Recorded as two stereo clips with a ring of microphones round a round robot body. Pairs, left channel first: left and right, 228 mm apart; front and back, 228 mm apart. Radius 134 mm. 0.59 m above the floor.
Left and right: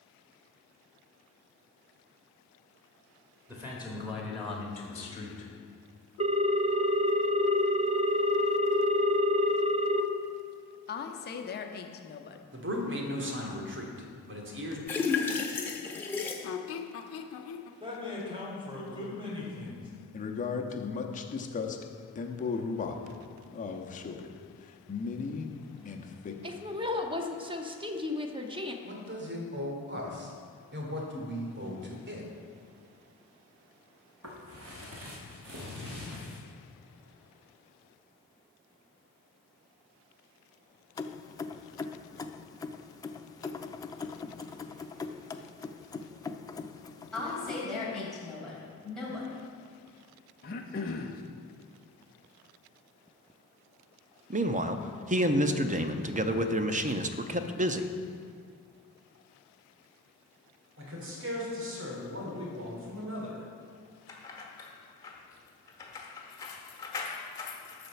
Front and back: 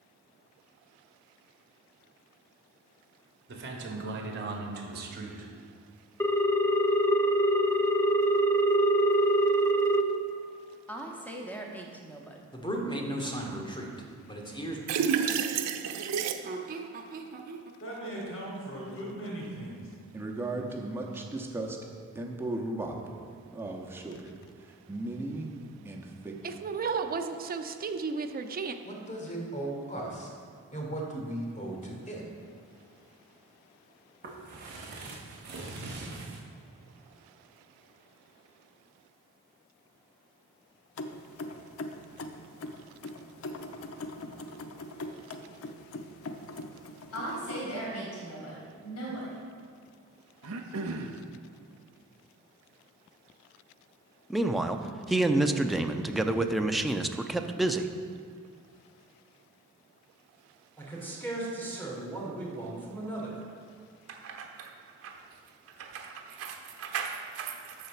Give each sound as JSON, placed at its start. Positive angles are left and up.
{"t": 3.5, "sound": "a man speaking", "azimuth_deg": -165, "distance_m": 1.8}
{"t": 6.2, "sound": "a ringtone", "azimuth_deg": -70, "distance_m": 0.5}
{"t": 10.9, "sound": "a woman speaking", "azimuth_deg": 80, "distance_m": 1.0}
{"t": 12.5, "sound": "a man speaking", "azimuth_deg": -70, "distance_m": 1.7}
{"t": 14.9, "sound": "a splash", "azimuth_deg": 170, "distance_m": 0.7}
{"t": 16.4, "sound": "a squeak", "azimuth_deg": 125, "distance_m": 0.7}
{"t": 17.8, "sound": "a man speaking", "azimuth_deg": -20, "distance_m": 3.5}
{"t": 20.1, "sound": "a man speaking", "azimuth_deg": 105, "distance_m": 0.9}
{"t": 26.4, "sound": "a woman speaking", "azimuth_deg": -150, "distance_m": 0.8}
{"t": 28.8, "sound": "a man speaking", "azimuth_deg": -55, "distance_m": 2.0}
{"t": 34.2, "sound": "footsteps", "azimuth_deg": -130, "distance_m": 2.5}
{"t": 41.0, "sound": "keys jangling", "azimuth_deg": 15, "distance_m": 0.6}
{"t": 47.1, "sound": "a woman speaking", "azimuth_deg": 0, "distance_m": 4.0}
{"t": 50.4, "sound": "throat clearing", "azimuth_deg": 145, "distance_m": 0.5}
{"t": 54.3, "sound": "a man speaking", "azimuth_deg": -90, "distance_m": 0.6}
{"t": 60.8, "sound": "a man speaking", "azimuth_deg": -80, "distance_m": 2.5}
{"t": 64.1, "sound": "keys jangling", "azimuth_deg": 165, "distance_m": 1.0}